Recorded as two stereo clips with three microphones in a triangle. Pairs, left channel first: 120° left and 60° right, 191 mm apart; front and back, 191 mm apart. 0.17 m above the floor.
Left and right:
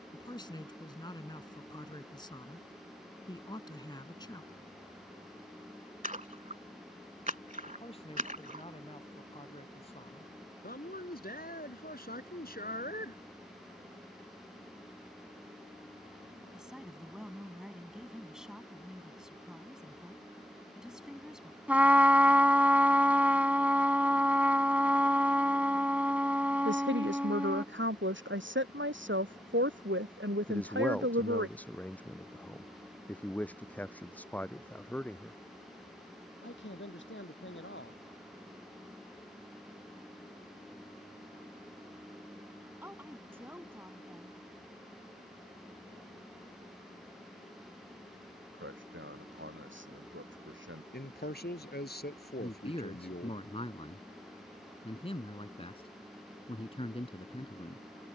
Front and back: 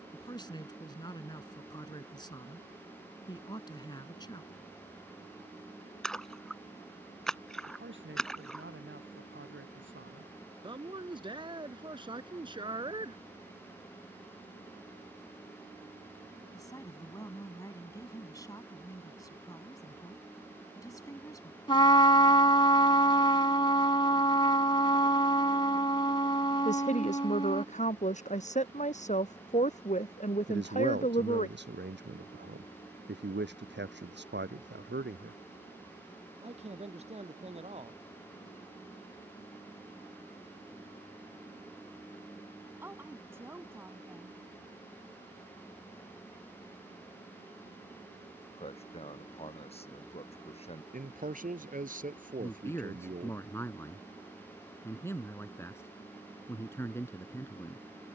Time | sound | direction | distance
0.1 | a man speaking | 60° left | ?
6.0 | a splash | 85° right | ?
7.7 | a man speaking | straight behind | ?
10.6 | a man speaking | 120° left | ?
16.5 | a woman speaking | 20° left | ?
21.7 | a trumpet | 15° left | ?
26.6 | a woman speaking | 50° right | ?
30.5 | a man speaking | 160° right | ?
36.4 | a man speaking | 125° left | ?
42.8 | a woman speaking | 120° right | ?
48.5 | a man speaking | 60° right | ?
50.9 | a man speaking | 140° left | ?
52.4 | a man speaking | 70° left | ?